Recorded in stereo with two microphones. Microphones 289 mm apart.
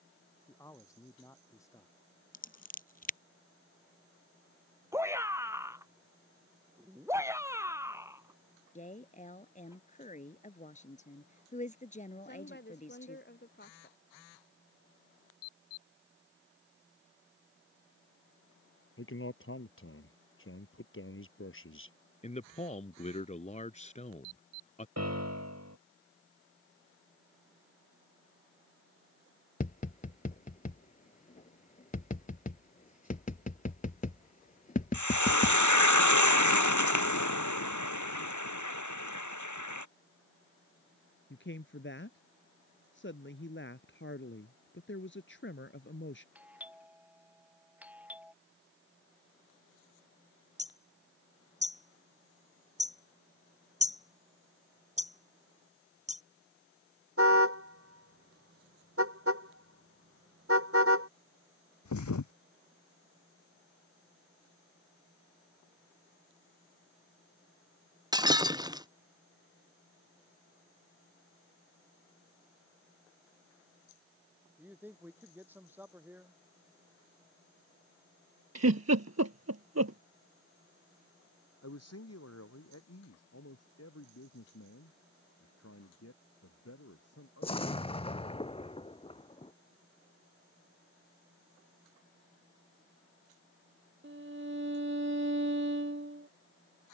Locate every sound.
0.5 s a man speaking: 10° left (ahead or behind)
2.3 s scissors: 30° left (ahead or behind)
4.9 s a shout: 10° right (ahead or behind)
8.8 s a woman speaking: 25° left (ahead or behind)
12.3 s a woman speaking: 35° left (ahead or behind)
19.0 s a man speaking: 45° left (ahead or behind)
22.2 s a man speaking: 25° left (ahead or behind)
25.0 s a piano: 60° right (ahead or behind)
29.6 s tapping: 30° left (ahead or behind)
34.9 s frying: 80° left
41.3 s a man speaking: 40° left (ahead or behind)
46.4 s a doorbell: 5° right (ahead or behind)
50.6 s hammering: 25° right (ahead or behind)
57.2 s a car horn: 50° right (ahead or behind)
61.9 s a thud: 80° left
68.1 s breaking glass: 15° right (ahead or behind)
74.6 s a man speaking: 5° right (ahead or behind)
78.5 s a giggle: 65° right (ahead or behind)
81.6 s a man speaking: 60° left (ahead or behind)
83.3 s a man speaking: 55° left (ahead or behind)
87.4 s an explosion: 20° left (ahead or behind)
94.0 s a violin: 45° right (ahead or behind)